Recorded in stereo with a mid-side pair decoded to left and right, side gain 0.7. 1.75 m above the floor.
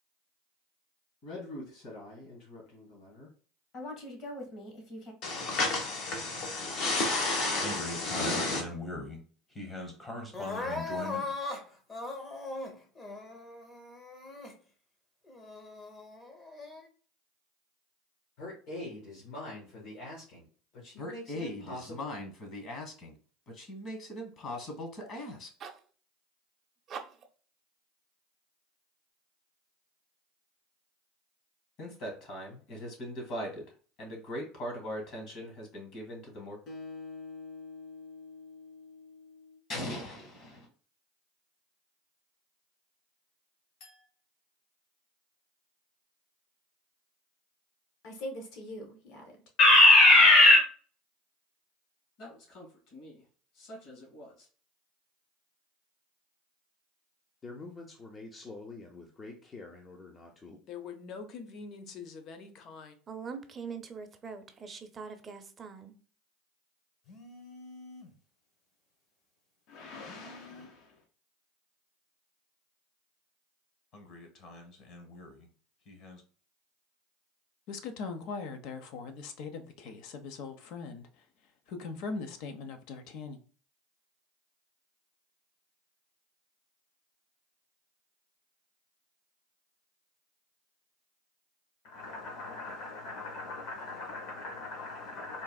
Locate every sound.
1.2 s a man speaking: 55° left, 2.0 m
3.7 s a woman speaking: 55° left, 1.5 m
5.2 s breathing: 60° left, 1.0 m
7.6 s a man speaking: 20° left, 0.9 m
10.3 s crying: 25° left, 0.8 m
18.4 s a man speaking: 70° left, 1.7 m
21.0 s a man speaking: 45° left, 1.4 m
25.6 s a zipper: 40° right, 0.5 m
31.8 s a man speaking: 55° left, 1.8 m
36.7 s a guitar: 45° left, 1.6 m
39.7 s an explosion: 50° left, 1.5 m
43.8 s a clink: 65° left, 2 m
48.0 s a woman speaking: 65° left, 1.3 m
49.6 s a fire alarm: 55° left, 1.3 m
52.2 s a man speaking: 65° left, 2.5 m
57.4 s a man speaking: 25° left, 0.6 m
60.7 s a woman speaking: 50° left, 0.7 m
63.1 s a woman speaking: 25° right, 0.6 m
67.0 s a phone buzzing: 50° left, 1.2 m
69.7 s a whoosh: 60° left, 0.9 m
73.9 s a man speaking: 50° left, 1.2 m
77.7 s a woman speaking: 65° left, 0.6 m
91.8 s boiling: 60° left, 1.4 m